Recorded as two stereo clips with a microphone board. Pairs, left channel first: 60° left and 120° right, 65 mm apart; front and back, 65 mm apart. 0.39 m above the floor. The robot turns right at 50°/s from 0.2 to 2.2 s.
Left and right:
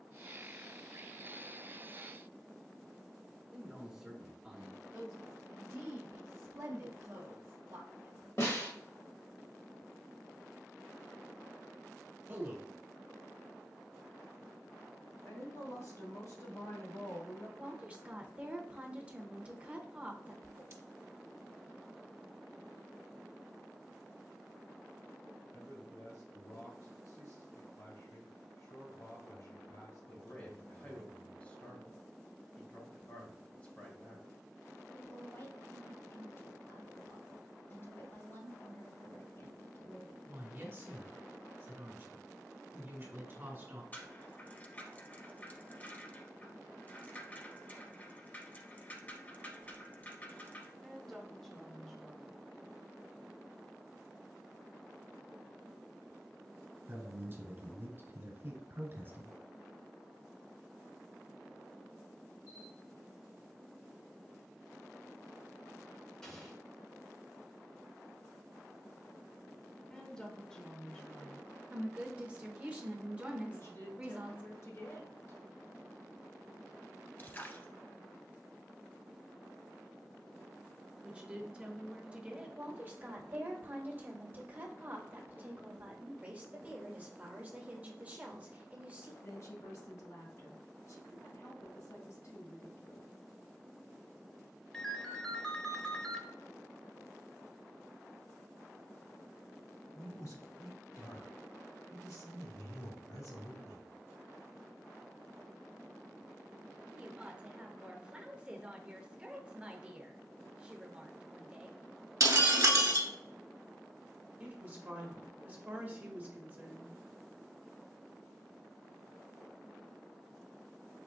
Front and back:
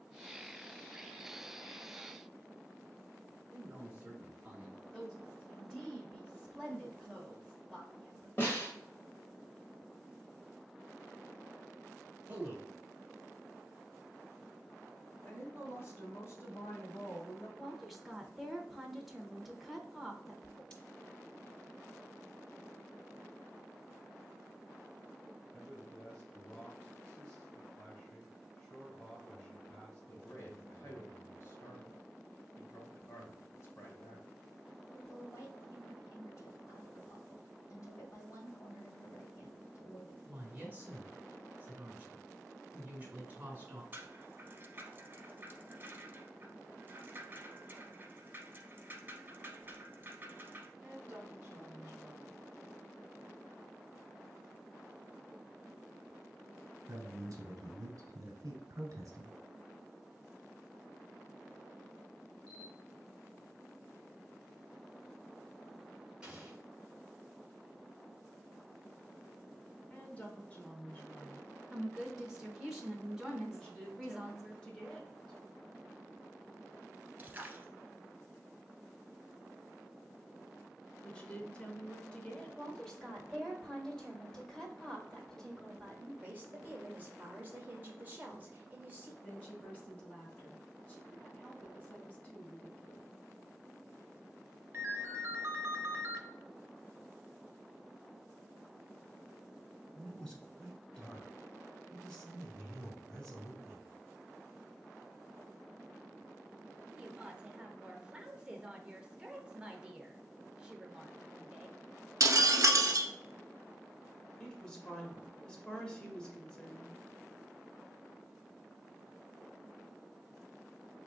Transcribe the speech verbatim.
You're almost certain to find those deep, splendid clothes. Hello. Edinburgh lost a most divine of all. Walter Scott thereupon determined to cut off the... Nevertheless, the rocks ceased from flashing. Short off as she passed the bridge, the highway was startled. He dropped the car and sprang back. We were right into the castle, until it by one corner of the road again. Why, yes, sir, said Armstrong, who usually tossed off. Bella answered at the moment with a faint protesting. And Uncle John is right. From a good distribution of enjoyments results to get. But you didn't tell me where to get. Walter Scott thereupon determined to cut off that particular button. Race the beard as far as the hinge of the shells, and you see... Then she burst into laughter. She could not help it, the sight was too ridiculous. When it was quite dark, we descended the hill resolutely. You ought to have more flounces on your skirts, my dear, she remarked one day. It was final, as far as he was concerned.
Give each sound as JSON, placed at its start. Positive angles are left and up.
{"t": 3.5, "sound": "a man speaking", "azimuth_deg": -170, "distance_m": 1.2}
{"t": 4.9, "sound": "a woman speaking", "azimuth_deg": -80, "distance_m": 1.1}
{"t": 8.4, "sound": "a snare drum", "azimuth_deg": 40, "distance_m": 1.5}
{"t": 12.3, "sound": "a man speaking", "azimuth_deg": -135, "distance_m": 1.4}
{"t": 15.2, "sound": "a woman speaking", "azimuth_deg": 40, "distance_m": 2.0}
{"t": 17.6, "sound": "a woman speaking", "azimuth_deg": -90, "distance_m": 0.8}
{"t": 20.4, "sound": "a whoosh", "azimuth_deg": -75, "distance_m": 1.4}
{"t": 25.5, "sound": "a man speaking", "azimuth_deg": 65, "distance_m": 2.0}
{"t": 30.1, "sound": "a man speaking", "azimuth_deg": 0, "distance_m": 1.8}
{"t": 34.9, "sound": "a woman speaking", "azimuth_deg": 15, "distance_m": 1.9}
{"t": 40.2, "sound": "a woman speaking", "azimuth_deg": -135, "distance_m": 1.7}
{"t": 43.9, "sound": "a rattle", "azimuth_deg": 125, "distance_m": 0.8}
{"t": 50.8, "sound": "a woman speaking", "azimuth_deg": 145, "distance_m": 1.2}
{"t": 56.9, "sound": "a man speaking", "azimuth_deg": -165, "distance_m": 1.6}
{"t": 62.5, "sound": "a camera shutter", "azimuth_deg": 70, "distance_m": 2.0}
{"t": 66.2, "sound": "an explosion", "azimuth_deg": 125, "distance_m": 1.4}
{"t": 69.9, "sound": "a woman speaking", "azimuth_deg": 0, "distance_m": 0.8}
{"t": 71.7, "sound": "a woman speaking", "azimuth_deg": -115, "distance_m": 0.8}
{"t": 73.5, "sound": "a woman speaking", "azimuth_deg": 70, "distance_m": 1.6}
{"t": 77.2, "sound": "a splash", "azimuth_deg": 115, "distance_m": 1.0}
{"t": 81.0, "sound": "a woman speaking", "azimuth_deg": -60, "distance_m": 0.9}
{"t": 82.6, "sound": "a woman speaking", "azimuth_deg": -80, "distance_m": 1.7}
{"t": 86.2, "sound": "a woman speaking", "azimuth_deg": -160, "distance_m": 1.6}
{"t": 89.2, "sound": "a woman speaking", "azimuth_deg": 60, "distance_m": 1.9}
{"t": 94.7, "sound": "a ringtone", "azimuth_deg": 135, "distance_m": 0.8}
{"t": 99.9, "sound": "a man speaking", "azimuth_deg": 70, "distance_m": 2.0}
{"t": 106.9, "sound": "a woman speaking", "azimuth_deg": -145, "distance_m": 0.8}
{"t": 112.2, "sound": "breaking glass", "azimuth_deg": -150, "distance_m": 1.0}
{"t": 114.4, "sound": "a woman speaking", "azimuth_deg": -70, "distance_m": 1.5}